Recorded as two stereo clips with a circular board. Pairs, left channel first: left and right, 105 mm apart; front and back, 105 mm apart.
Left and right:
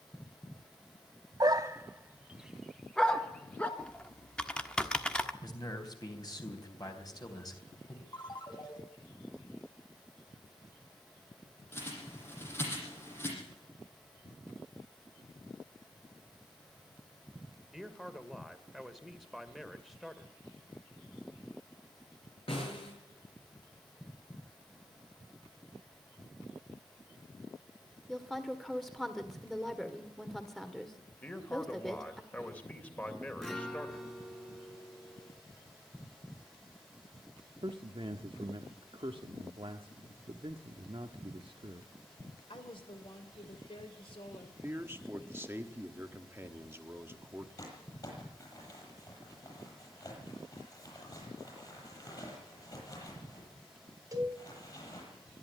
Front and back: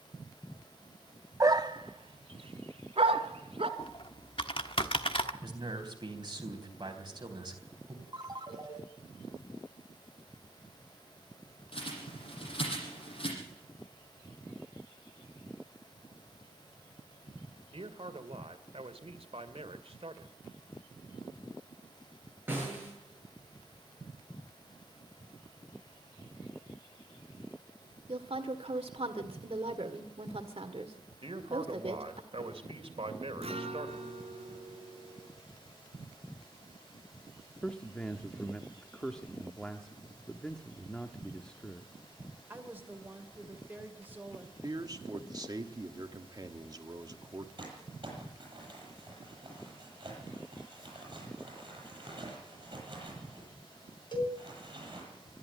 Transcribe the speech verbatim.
His nerves being soothed by the stillness. Hard alive, how his niece by marriage started. You'll find your correspondence in the library, went on Sanders. Dear Hard alive, how his niece by marriage started. First advances were met with cursing and blasphemy, but Vincent was not to be disturbed. I was the one who would dare Zola. Fears for the safety of their companions arose accordingly.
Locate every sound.
1.4 s a dog barking: 130° right, 0.8 m; by 3.7 s 165° left, 1.8 m
3.8 s typing on a keyboard: 10° left, 1.3 m
5.4 s a man speaking: 135° left, 4 m
8.1 s a ringtone: 135° left, 2.5 m
11.7 s a bird: 25° left, 8 m
17.7 s a man speaking: straight behind, 1.9 m
22.5 s a snare drum: 110° left, 8 m
28.1 s a woman speaking: straight behind, 1.7 m
31.2 s a man speaking: 165° left, 2.5 m
33.4 s a guitar: 175° left, 2.5 m
37.6 s a man speaking: 80° right, 1.0 m
42.5 s a woman speaking: 110° left, 2.5 m
44.6 s a man speaking: 150° right, 1.3 m
47.6 s crumpling: 140° left, 9.5 m
54.1 s a cowbell: 35° right, 3.5 m